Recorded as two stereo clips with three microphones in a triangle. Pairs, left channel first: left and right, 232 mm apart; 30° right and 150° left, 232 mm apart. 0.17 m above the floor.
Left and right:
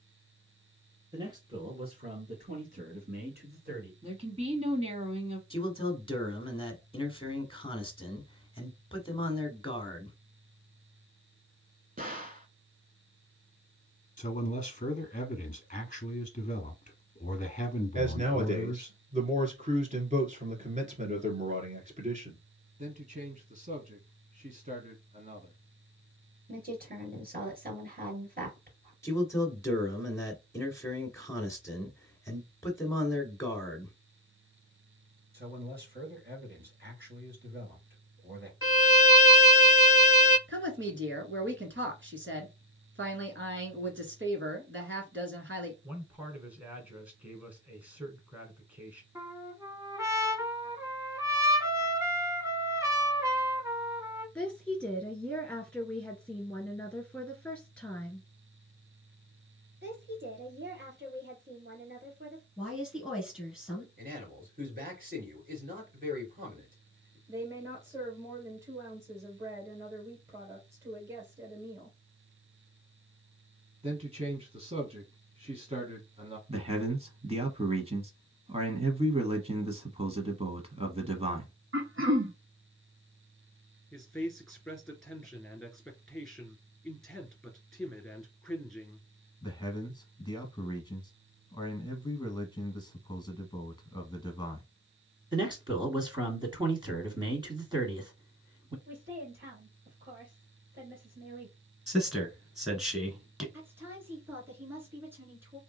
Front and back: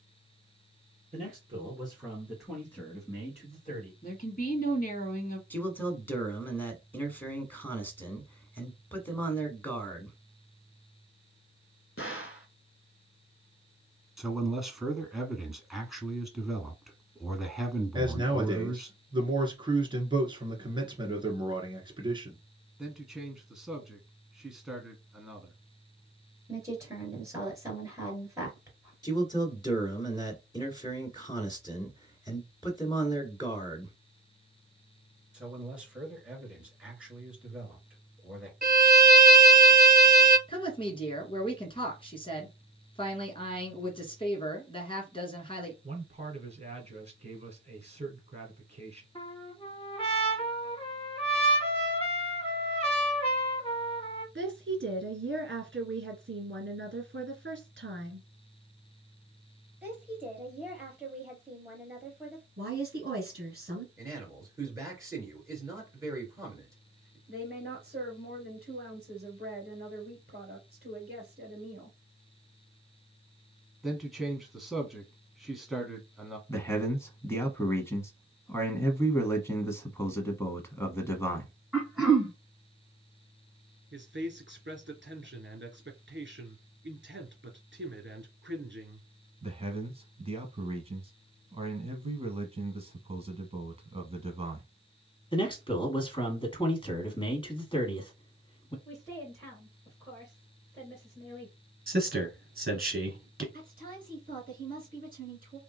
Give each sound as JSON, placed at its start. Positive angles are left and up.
{"t": 1.1, "sound": "a man speaking", "azimuth_deg": -160, "distance_m": 2.5}
{"t": 4.0, "sound": "a woman speaking", "azimuth_deg": -45, "distance_m": 1.2}
{"t": 5.5, "sound": "a man speaking", "azimuth_deg": 45, "distance_m": 1.1}
{"t": 12.0, "sound": "a gunshot", "azimuth_deg": -40, "distance_m": 0.8}
{"t": 14.2, "sound": "a man speaking", "azimuth_deg": 60, "distance_m": 1.2}
{"t": 17.9, "sound": "a man speaking", "azimuth_deg": -140, "distance_m": 2.0}
{"t": 22.8, "sound": "a man speaking", "azimuth_deg": -125, "distance_m": 1.3}
{"t": 26.5, "sound": "a woman speaking", "azimuth_deg": -135, "distance_m": 3.0}
{"t": 29.0, "sound": "a man speaking", "azimuth_deg": 25, "distance_m": 1.2}
{"t": 35.3, "sound": "a man speaking", "azimuth_deg": -125, "distance_m": 3.0}
{"t": 38.6, "sound": "a violin", "azimuth_deg": 105, "distance_m": 0.5}
{"t": 40.5, "sound": "a woman speaking", "azimuth_deg": -95, "distance_m": 1.9}
{"t": 45.8, "sound": "a man speaking", "azimuth_deg": -170, "distance_m": 1.9}
{"t": 49.1, "sound": "a trumpet", "azimuth_deg": -30, "distance_m": 1.2}
{"t": 54.4, "sound": "a woman speaking", "azimuth_deg": 175, "distance_m": 2.0}
{"t": 59.8, "sound": "a woman speaking", "azimuth_deg": -125, "distance_m": 3.0}
{"t": 62.6, "sound": "a woman speaking", "azimuth_deg": -175, "distance_m": 2.5}
{"t": 64.0, "sound": "a man speaking", "azimuth_deg": -135, "distance_m": 3.0}
{"t": 67.3, "sound": "a woman speaking", "azimuth_deg": -170, "distance_m": 2.5}
{"t": 73.8, "sound": "a man speaking", "azimuth_deg": -120, "distance_m": 1.2}
{"t": 76.5, "sound": "a man speaking", "azimuth_deg": -95, "distance_m": 1.1}
{"t": 81.7, "sound": "throat clearing", "azimuth_deg": -120, "distance_m": 2.5}
{"t": 83.9, "sound": "a man speaking", "azimuth_deg": 175, "distance_m": 2.5}
{"t": 89.4, "sound": "a man speaking", "azimuth_deg": 135, "distance_m": 1.2}
{"t": 95.3, "sound": "a man speaking", "azimuth_deg": -55, "distance_m": 1.7}
{"t": 98.8, "sound": "a woman speaking", "azimuth_deg": -120, "distance_m": 2.5}
{"t": 101.9, "sound": "a man speaking", "azimuth_deg": 180, "distance_m": 2.0}
{"t": 103.5, "sound": "a woman speaking", "azimuth_deg": -170, "distance_m": 2.5}